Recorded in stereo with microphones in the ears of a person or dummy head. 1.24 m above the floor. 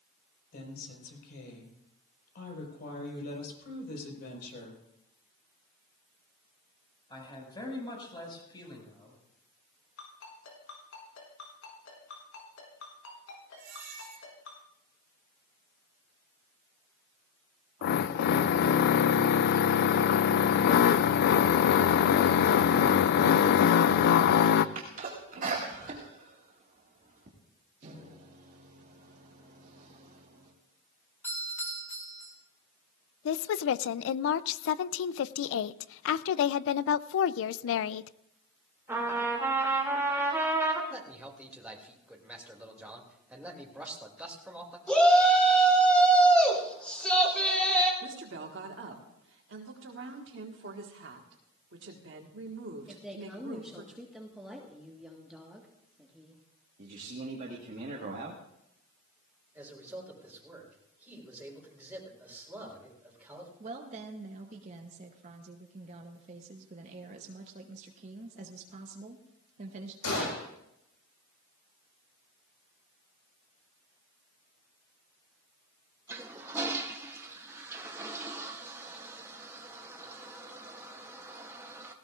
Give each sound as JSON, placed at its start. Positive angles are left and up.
{"t": 0.5, "sound": "a woman speaking", "side_deg": 60, "distance_m": 5.0}
{"t": 7.1, "sound": "a man speaking", "side_deg": 25, "distance_m": 6.0}
{"t": 10.0, "sound": "a ringtone", "side_deg": 80, "distance_m": 5.0}
{"t": 13.6, "sound": "a squeak", "side_deg": -60, "distance_m": 5.0}
{"t": 17.8, "sound": "a drill", "side_deg": 50, "distance_m": 0.6}
{"t": 24.8, "sound": "a sneeze", "side_deg": -35, "distance_m": 2.0}
{"t": 27.8, "sound": "a microwave", "side_deg": -45, "distance_m": 2.5}
{"t": 31.2, "sound": "a doorbell", "side_deg": 15, "distance_m": 2.5}
{"t": 33.2, "sound": "a woman speaking", "side_deg": 75, "distance_m": 0.5}
{"t": 38.9, "sound": "a trumpet", "side_deg": -10, "distance_m": 1.9}
{"t": 40.9, "sound": "a man speaking", "side_deg": -10, "distance_m": 2.5}
{"t": 44.9, "sound": "a shout", "side_deg": 5, "distance_m": 4.5}
{"t": 48.0, "sound": "a woman speaking", "side_deg": -60, "distance_m": 1.6}
{"t": 52.9, "sound": "a woman speaking", "side_deg": -5, "distance_m": 1.5}
{"t": 56.8, "sound": "a man speaking", "side_deg": -40, "distance_m": 1.6}
{"t": 59.5, "sound": "a man speaking", "side_deg": -10, "distance_m": 4.0}
{"t": 63.6, "sound": "a woman speaking", "side_deg": -45, "distance_m": 0.9}
{"t": 70.0, "sound": "a gunshot", "side_deg": 80, "distance_m": 10.0}
{"t": 76.1, "sound": "a toilet flushing", "side_deg": -15, "distance_m": 0.9}